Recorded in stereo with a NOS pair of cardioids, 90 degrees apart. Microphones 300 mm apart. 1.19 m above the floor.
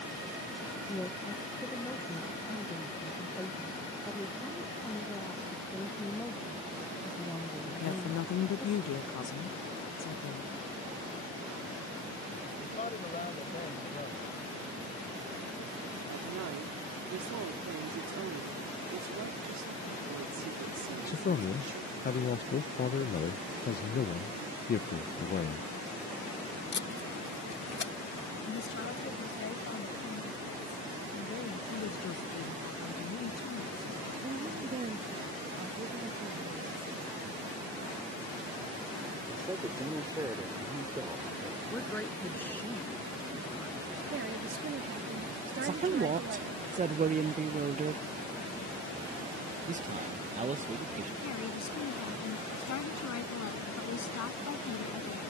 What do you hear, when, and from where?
0.9 s a woman speaking: 5° left
7.7 s a woman speaking: 60° left
12.6 s a man speaking: 25° left
16.1 s a woman speaking: 70° right
21.1 s a man speaking: 35° left
26.7 s tape being pulled: 40° left
28.4 s a woman speaking: 45° left
31.7 s a woman speaking: 60° left
34.2 s a woman speaking: 30° right
39.3 s a man speaking: 10° right
41.7 s a woman speaking: 5° left
44.1 s a woman speaking: 40° right
45.6 s a woman speaking: 30° right
49.7 s a man speaking: 25° right
51.2 s a woman speaking: 60° left